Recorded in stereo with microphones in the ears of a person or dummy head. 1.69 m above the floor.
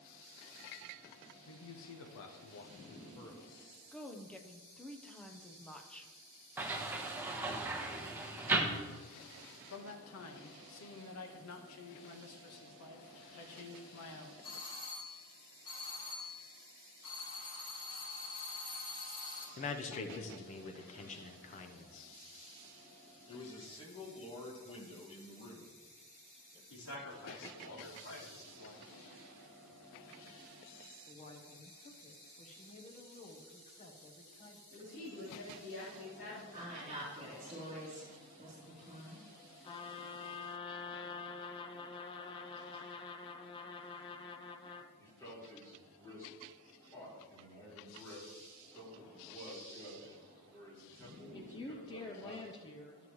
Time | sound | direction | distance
1.5 | a man speaking | 65° left (ahead or behind) | 1.2 m
3.9 | a woman speaking | 5° left (ahead or behind) | 0.9 m
6.6 | a sliding door | 10° right (ahead or behind) | 0.9 m
9.7 | a man speaking | 60° left (ahead or behind) | 1.3 m
14.4 | a doorbell | 30° left (ahead or behind) | 2.5 m
19.6 | a man speaking | 30° left (ahead or behind) | 0.8 m
23.3 | a man speaking | 30° left (ahead or behind) | 2 m
26.7 | a man speaking | 85° left | 4 m
31.1 | a woman speaking | 30° left (ahead or behind) | 1.2 m
34.7 | a woman speaking | 70° left (ahead or behind) | 4.5 m
36.5 | a woman speaking | 25° right (ahead or behind) | 4 m
39.6 | a trumpet | 25° left (ahead or behind) | 0.6 m
45.0 | a man speaking | 20° left (ahead or behind) | 4.5 m
51.3 | a woman speaking | 25° left (ahead or behind) | 0.6 m